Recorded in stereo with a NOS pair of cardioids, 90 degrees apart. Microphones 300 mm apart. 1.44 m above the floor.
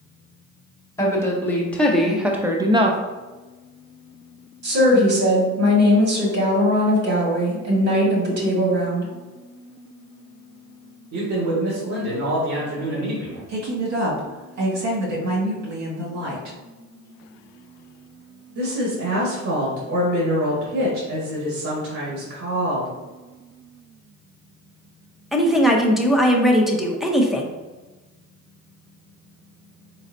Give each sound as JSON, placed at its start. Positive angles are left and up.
{"t": 1.0, "sound": "a woman speaking", "azimuth_deg": 10, "distance_m": 1.6}
{"t": 4.6, "sound": "a woman speaking", "azimuth_deg": -60, "distance_m": 1.9}
{"t": 11.1, "sound": "a man speaking", "azimuth_deg": -65, "distance_m": 1.8}
{"t": 13.5, "sound": "a woman speaking", "azimuth_deg": -65, "distance_m": 2.0}
{"t": 18.6, "sound": "a woman speaking", "azimuth_deg": -60, "distance_m": 1.7}
{"t": 25.3, "sound": "a woman speaking", "azimuth_deg": 0, "distance_m": 0.8}